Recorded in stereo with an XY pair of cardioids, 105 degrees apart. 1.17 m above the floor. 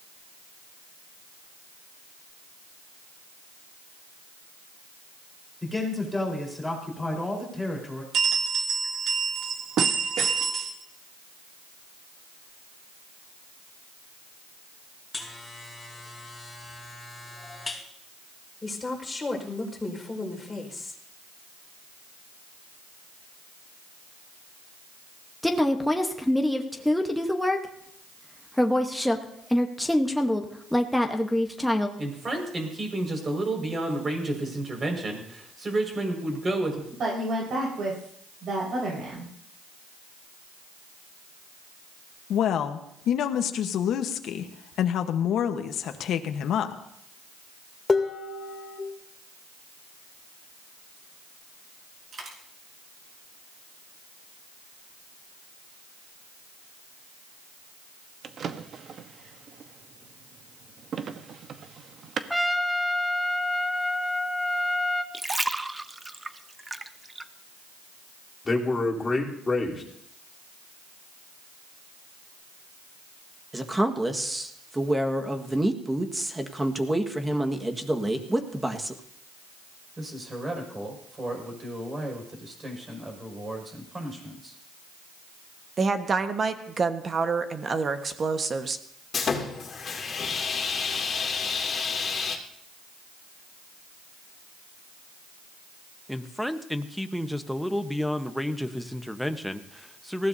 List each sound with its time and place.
5.6 s a man speaking: 5° left, 4 m
8.1 s a bell: 65° right, 2.5 m
15.1 s a buzzer: 15° left, 4 m
18.6 s a woman speaking: 15° left, 5 m
25.4 s a woman speaking: 5° left, 1.1 m
32.0 s a man speaking: 30° right, 5.5 m
36.9 s a woman speaking: 55° right, 5 m
42.3 s a woman speaking: 70° left, 1.1 m
47.9 s dishes clattering: 25° left, 3 m
52.1 s a dropped coin: 40° right, 5 m
58.2 s a drawer: 50° right, 1.0 m
62.3 s a trumpet: 5° left, 1.1 m
65.1 s a splash: 15° right, 0.8 m
68.5 s a man speaking: 25° left, 3.5 m
73.5 s a woman speaking: 10° right, 1.6 m
80.0 s a man speaking: 20° right, 6 m
85.8 s a woman speaking: 35° right, 1.4 m
89.1 s sawing: 40° left, 3 m
96.1 s a man speaking: straight ahead, 1.0 m